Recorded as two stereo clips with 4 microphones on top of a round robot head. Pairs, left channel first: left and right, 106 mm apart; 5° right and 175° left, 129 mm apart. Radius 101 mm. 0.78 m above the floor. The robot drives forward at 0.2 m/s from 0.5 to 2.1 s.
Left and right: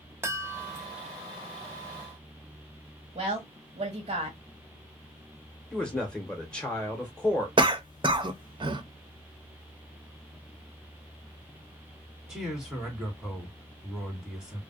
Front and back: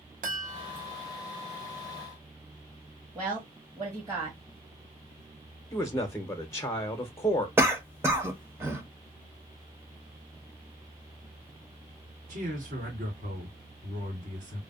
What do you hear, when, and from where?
0.2 s a chime: 160° right, 0.7 m
3.1 s a woman speaking: 125° right, 1.1 m
5.7 s a man speaking: 25° left, 0.7 m
7.6 s a cough: 115° right, 0.7 m
12.3 s a man speaking: 175° right, 1.8 m